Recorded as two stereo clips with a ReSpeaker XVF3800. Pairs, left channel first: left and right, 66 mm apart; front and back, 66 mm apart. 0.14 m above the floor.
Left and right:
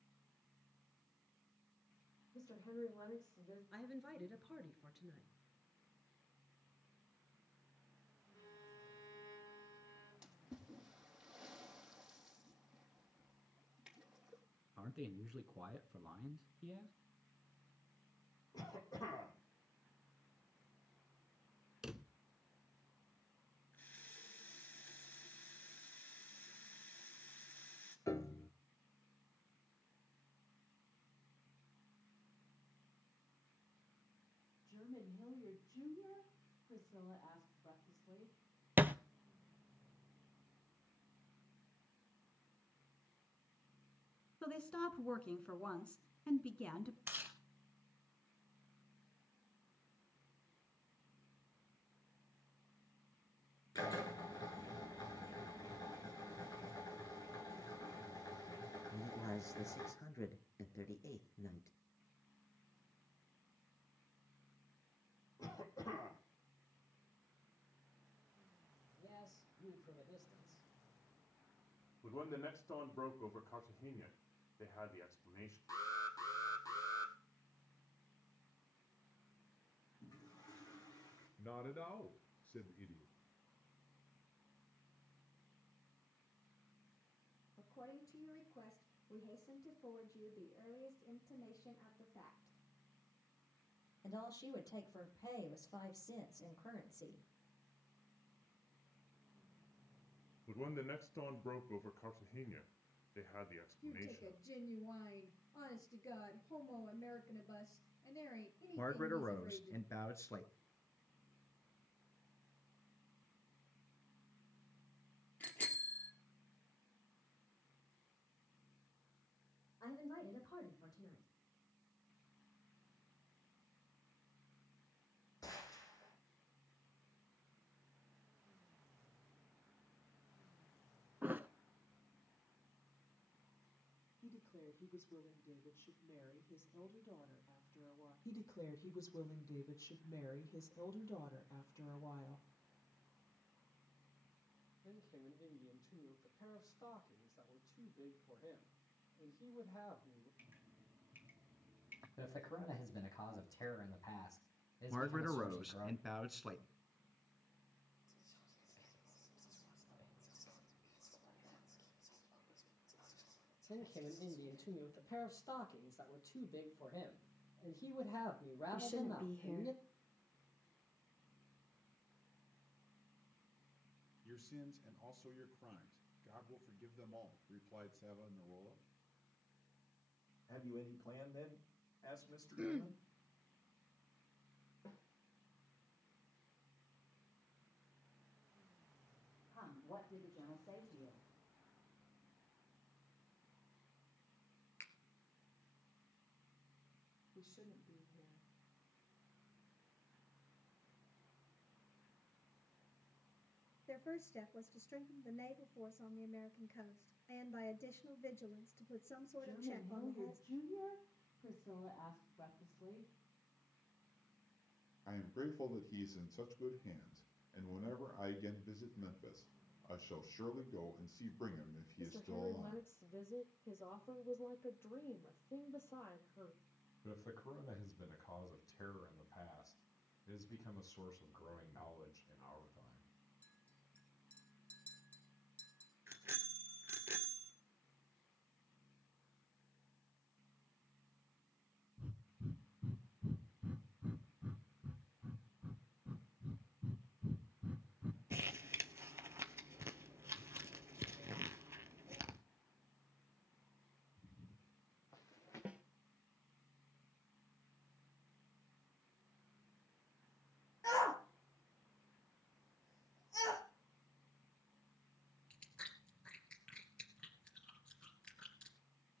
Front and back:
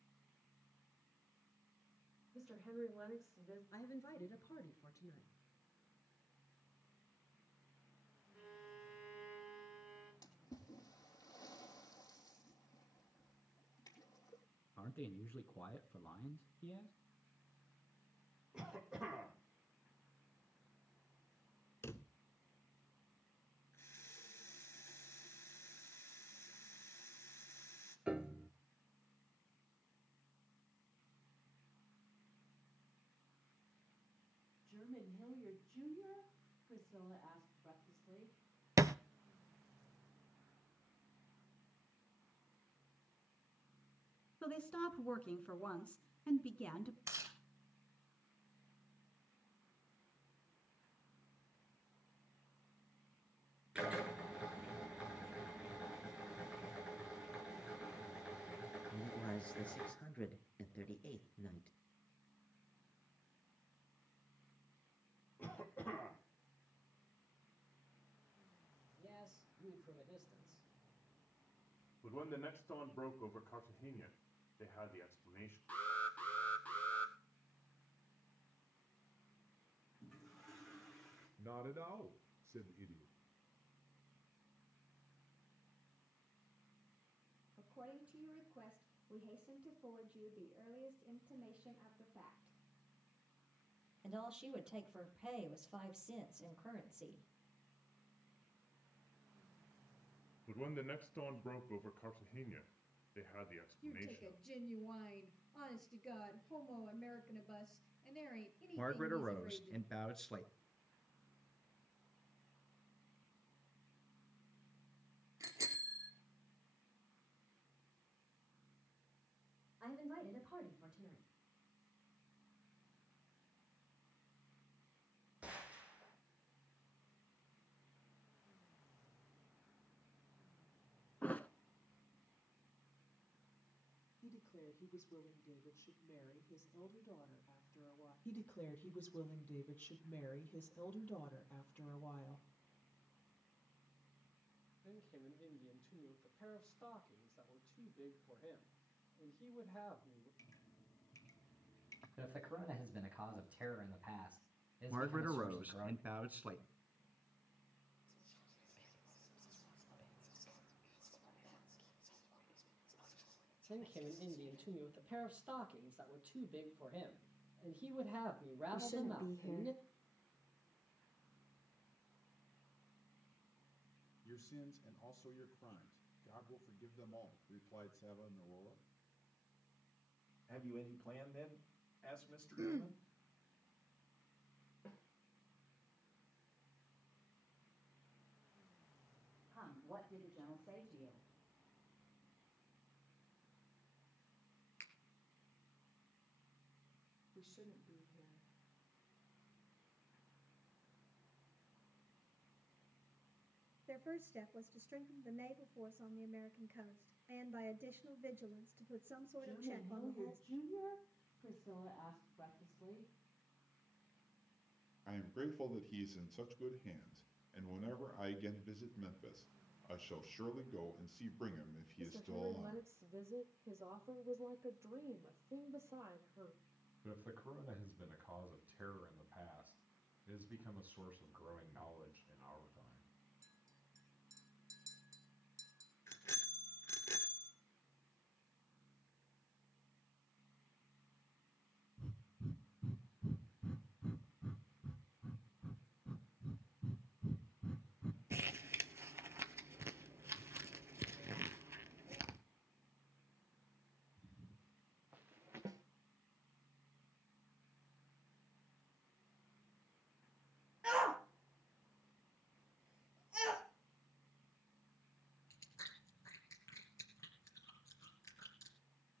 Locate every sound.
2.3 s a woman speaking: 90° left, 10 m
3.7 s a woman speaking: straight ahead, 2.5 m
8.3 s a violin: 105° left, 8.5 m
10.2 s a splash: 10° right, 3 m
14.8 s a man speaking: 15° right, 1.4 m
18.5 s a cough: 100° left, 6.5 m
21.8 s a drawer: 10° right, 0.6 m
23.7 s a running tap: 35° left, 1.5 m
28.1 s a piano: 110° left, 0.7 m
34.6 s a woman speaking: 80° left, 8 m
38.8 s a thud: 145° right, 0.7 m
44.4 s a woman speaking: 40° left, 1.7 m
47.1 s chewing: 145° right, 2.5 m
53.8 s a drill: 105° left, 9 m
58.9 s a man speaking: 65° left, 2.5 m
65.4 s a cough: 60° left, 5.5 m
69.0 s a man speaking: 100° left, 6 m
72.0 s a man speaking: 50° left, 5 m
75.7 s an alarm: 65° left, 2.5 m
80.0 s a toilet flushing: 85° left, 5 m
81.4 s a man speaking: 150° left, 1.6 m
87.6 s a woman speaking: 110° left, 4.5 m
94.0 s a woman speaking: 100° left, 4.5 m
100.5 s a man speaking: 60° left, 2 m
103.8 s a woman speaking: 80° left, 2.5 m
108.8 s a man speaking: 80° left, 1.4 m
115.4 s a bicycle bell: 155° left, 3 m
119.8 s a woman speaking: 100° left, 8.5 m
125.4 s a gunshot: 110° left, 7 m
131.2 s a thud: 50° right, 0.7 m
134.2 s a woman speaking: 40° left, 4 m
138.2 s a woman speaking: 60° left, 4 m
144.8 s a man speaking: 75° left, 6 m
150.4 s dripping: 25° right, 2.5 m
152.2 s a man speaking: 110° left, 6.5 m
154.9 s a man speaking: 170° right, 1.2 m
158.1 s whispering: 65° left, 3 m
163.7 s a man speaking: 110° left, 4.5 m
168.7 s a woman speaking: 30° left, 3 m
174.2 s a man speaking: straight ahead, 2.5 m
180.5 s a man speaking: 75° left, 8 m
182.6 s throat clearing: 155° right, 0.7 m
184.8 s a snare drum: 65° left, 5 m
189.5 s a woman speaking: 105° left, 7 m
194.8 s a finger snap: 45° left, 2 m
197.3 s a woman speaking: 90° left, 4.5 m
203.9 s a woman speaking: 130° left, 2 m
209.4 s a woman speaking: 70° left, 5 m
215.1 s a man speaking: 85° left, 3 m
222.0 s a woman speaking: 140° left, 3 m
227.0 s a man speaking: 115° left, 5.5 m
233.4 s a clink: 155° left, 3 m
236.1 s a bicycle bell: 40° right, 2.5 m
242.0 s breathing: 55° right, 0.7 m
248.3 s crumpling: 130° right, 0.6 m
254.2 s footsteps: 90° left, 3 m; by 255.7 s 135° left, 3 m
255.7 s a snare drum: 160° right, 0.8 m
260.8 s a shout: 110° left, 3.5 m
265.5 s chewing: 20° left, 3 m